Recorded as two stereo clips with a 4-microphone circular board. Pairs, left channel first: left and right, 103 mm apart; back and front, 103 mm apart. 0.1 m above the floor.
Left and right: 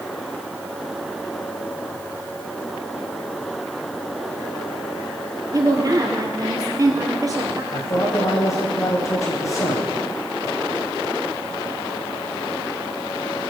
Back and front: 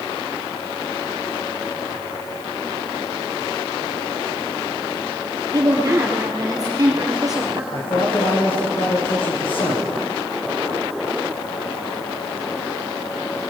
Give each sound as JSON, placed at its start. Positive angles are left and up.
{"t": 5.5, "sound": "a woman speaking", "azimuth_deg": -45, "distance_m": 2.5}
{"t": 7.7, "sound": "a man speaking", "azimuth_deg": 150, "distance_m": 5.0}